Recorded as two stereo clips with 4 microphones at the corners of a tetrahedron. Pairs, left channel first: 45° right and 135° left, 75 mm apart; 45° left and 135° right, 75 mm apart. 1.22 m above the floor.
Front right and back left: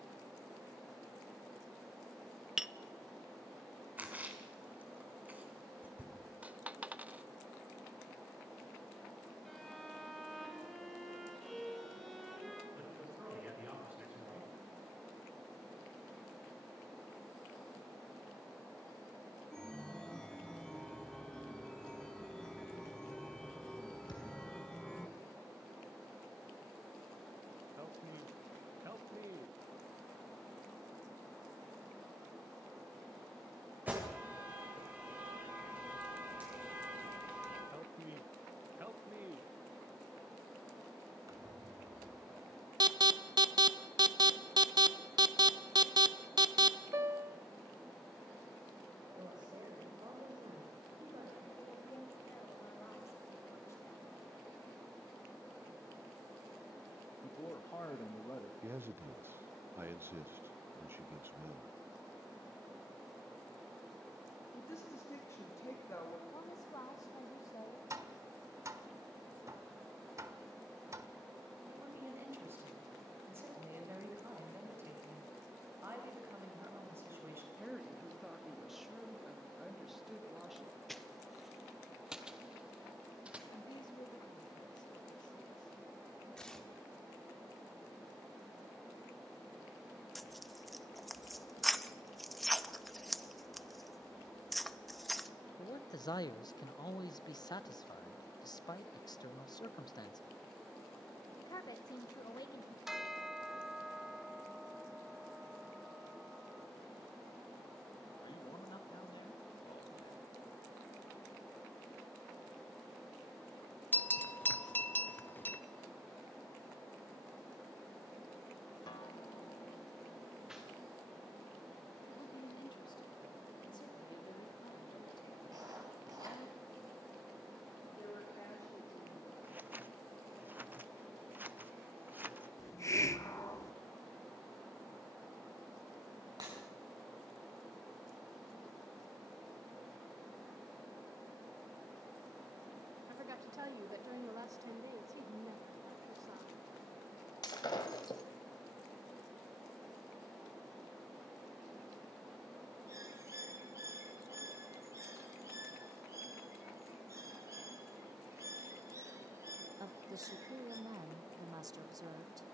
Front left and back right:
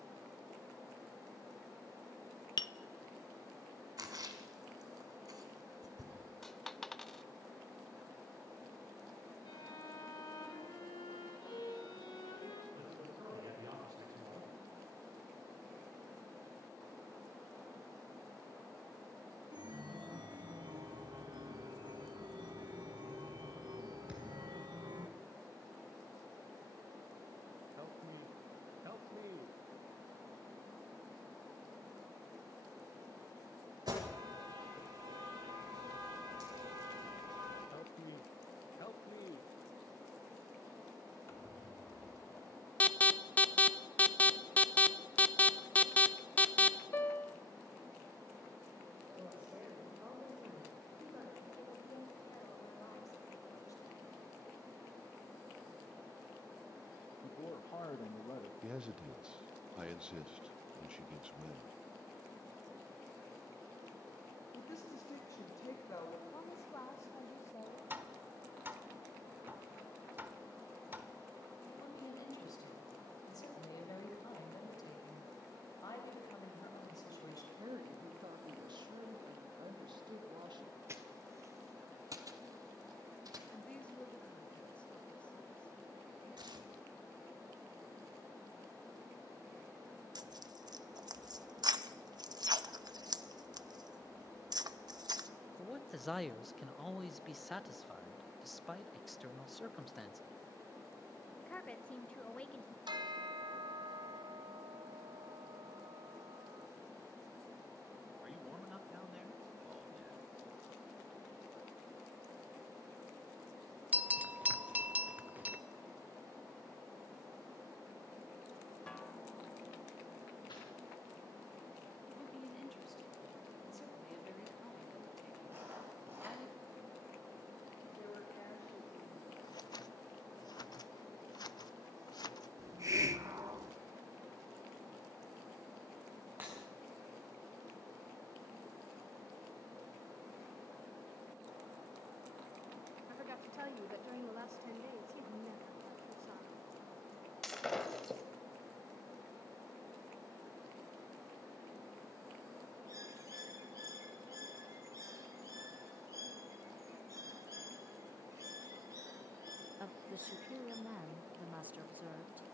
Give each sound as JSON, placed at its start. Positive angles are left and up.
{"t": 2.6, "sound": "tapping", "azimuth_deg": 55, "distance_m": 0.6}
{"t": 4.0, "sound": "a splash", "azimuth_deg": -160, "distance_m": 2.5}
{"t": 6.4, "sound": "a dropped coin", "azimuth_deg": 120, "distance_m": 0.5}
{"t": 9.4, "sound": "a violin", "azimuth_deg": 40, "distance_m": 4.0}
{"t": 12.7, "sound": "a man speaking", "azimuth_deg": -165, "distance_m": 9.5}
{"t": 19.5, "sound": "a chime", "azimuth_deg": -125, "distance_m": 1.5}
{"t": 24.1, "sound": "a thud", "azimuth_deg": -60, "distance_m": 5.0}
{"t": 27.8, "sound": "a man speaking", "azimuth_deg": -175, "distance_m": 1.0}
{"t": 33.9, "sound": "an alarm", "azimuth_deg": -155, "distance_m": 9.0}
{"t": 37.7, "sound": "a man speaking", "azimuth_deg": 75, "distance_m": 0.8}
{"t": 41.3, "sound": "a squeak", "azimuth_deg": 100, "distance_m": 1.5}
{"t": 42.8, "sound": "an alarm", "azimuth_deg": 115, "distance_m": 0.9}
{"t": 46.9, "sound": "a piano", "azimuth_deg": 95, "distance_m": 0.7}
{"t": 49.1, "sound": "a woman speaking", "azimuth_deg": 160, "distance_m": 4.5}
{"t": 51.6, "sound": "a woman speaking", "azimuth_deg": 5, "distance_m": 5.5}
{"t": 57.2, "sound": "a man speaking", "azimuth_deg": 5, "distance_m": 1.2}
{"t": 58.6, "sound": "a man speaking", "azimuth_deg": 155, "distance_m": 0.7}
{"t": 64.5, "sound": "a woman speaking", "azimuth_deg": 5, "distance_m": 2.0}
{"t": 66.3, "sound": "a woman speaking", "azimuth_deg": -5, "distance_m": 1.0}
{"t": 67.9, "sound": "tapping", "azimuth_deg": 170, "distance_m": 1.3}
{"t": 71.7, "sound": "a woman speaking", "azimuth_deg": 80, "distance_m": 5.5}
{"t": 77.6, "sound": "a woman speaking", "azimuth_deg": -140, "distance_m": 2.0}
{"t": 80.9, "sound": "footsteps", "azimuth_deg": -130, "distance_m": 1.5}
{"t": 83.5, "sound": "a woman speaking", "azimuth_deg": -30, "distance_m": 2.5}
{"t": 86.4, "sound": "tearing paper", "azimuth_deg": -125, "distance_m": 1.9}
{"t": 90.2, "sound": "tearing paper", "azimuth_deg": -135, "distance_m": 0.8}
{"t": 95.6, "sound": "a man speaking", "azimuth_deg": -45, "distance_m": 0.8}
{"t": 101.4, "sound": "a woman speaking", "azimuth_deg": -25, "distance_m": 1.1}
{"t": 102.9, "sound": "a bell", "azimuth_deg": -140, "distance_m": 0.9}
{"t": 108.2, "sound": "a man speaking", "azimuth_deg": -50, "distance_m": 2.0}
{"t": 113.9, "sound": "a bell", "azimuth_deg": -80, "distance_m": 0.6}
{"t": 118.9, "sound": "a guitar", "azimuth_deg": -30, "distance_m": 1.3}
{"t": 120.5, "sound": "footsteps", "azimuth_deg": 55, "distance_m": 5.0}
{"t": 122.1, "sound": "a woman speaking", "azimuth_deg": -40, "distance_m": 2.5}
{"t": 125.5, "sound": "writing", "azimuth_deg": 170, "distance_m": 5.5}
{"t": 128.0, "sound": "a woman speaking", "azimuth_deg": 0, "distance_m": 2.5}
{"t": 129.4, "sound": "scissors", "azimuth_deg": 70, "distance_m": 0.5}
{"t": 132.6, "sound": "a hiss", "azimuth_deg": -90, "distance_m": 1.0}
{"t": 136.4, "sound": "breaking glass", "azimuth_deg": 165, "distance_m": 8.0}
{"t": 143.1, "sound": "a woman speaking", "azimuth_deg": 175, "distance_m": 1.3}
{"t": 147.4, "sound": "breaking glass", "azimuth_deg": -40, "distance_m": 2.0}
{"t": 152.9, "sound": "a bird", "azimuth_deg": -175, "distance_m": 2.0}
{"t": 159.8, "sound": "a woman speaking", "azimuth_deg": 160, "distance_m": 0.5}